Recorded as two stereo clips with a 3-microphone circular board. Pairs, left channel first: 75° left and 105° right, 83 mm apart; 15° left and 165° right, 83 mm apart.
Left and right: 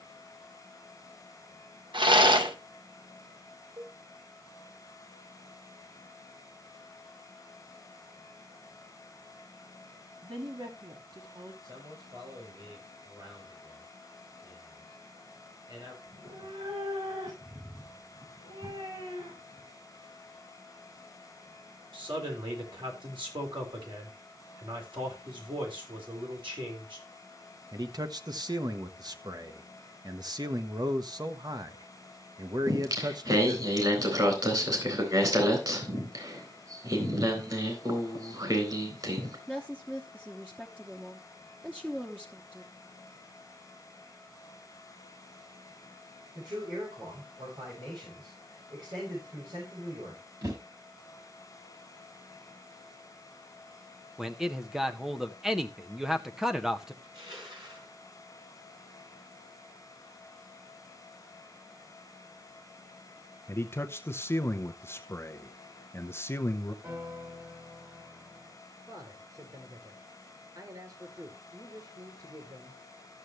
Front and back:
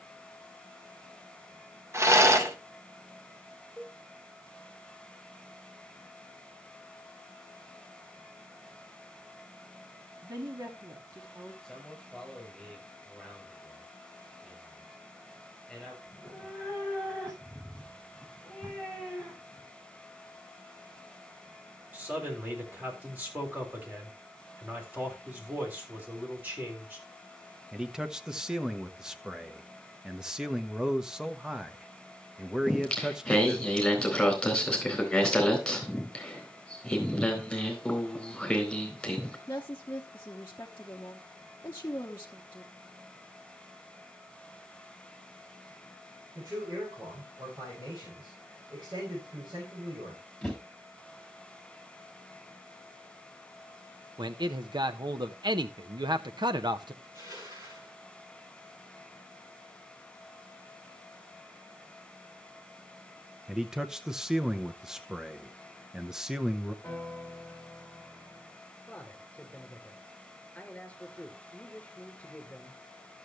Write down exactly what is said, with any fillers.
Then he recollected how someone's following me around again behind. And I Suddenly the captain spoke up again, and I thought his voice was a little changed. And he touched the ceiling with the spray, and the ceiling rose so high, and where he had touched it... Hej, jag gillar inte att prata så jag ska sjunga istället. Himlen är oskyldig. Nancy Smith is a respectable one, and she will respect it. The two Iroquois, or Five Nations, extended through central New York. When it has got hold of anything, you have to cut it off to... And he touched the ceiling with the spray, and the ceiling... Father, said Benedetto, I had asked for fruit. Do you wish me to give them...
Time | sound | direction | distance
1.9 | a rattle | 110° right | 0.9 m
3.8 | a cowbell | 70° right | 2.5 m
10.2 | a woman speaking | 120° right | 2 m
11.6 | a man speaking | 70° right | 7 m
16.1 | a cat meowing | 80° right | 8 m
21.9 | a man speaking | 95° right | 4 m
27.7 | a man speaking | 80° right | 0.9 m
32.7 | singing | 65° right | 3.5 m
39.5 | a woman speaking | 30° right | 0.9 m
46.4 | a man speaking | 120° right | 6 m
50.4 | a whoosh | 70° right | 3.5 m
54.2 | a man speaking | 170° left | 0.6 m
57.0 | crushing | 120° right | 4.5 m
63.5 | a man speaking | 115° left | 0.6 m
66.8 | a piano | 50° right | 1.7 m
68.9 | a man speaking | 60° right | 3 m